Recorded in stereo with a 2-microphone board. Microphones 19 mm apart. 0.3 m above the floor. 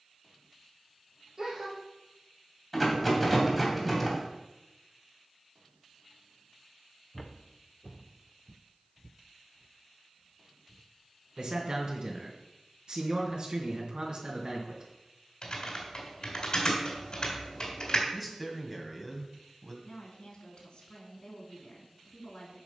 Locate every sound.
1.4 s a gasp: 35° right (ahead or behind), 3.5 m
2.7 s a rattle: centre (ahead or behind), 2.5 m
7.1 s footsteps: 10° left (ahead or behind), 1.3 m; by 10.9 s 45° right (ahead or behind), 1.7 m
11.4 s a man speaking: 60° right (ahead or behind), 3 m
15.4 s typing on a keyboard: 50° left (ahead or behind), 2.5 m
18.1 s a man speaking: 5° right (ahead or behind), 2.0 m
19.8 s a woman speaking: 50° left (ahead or behind), 3 m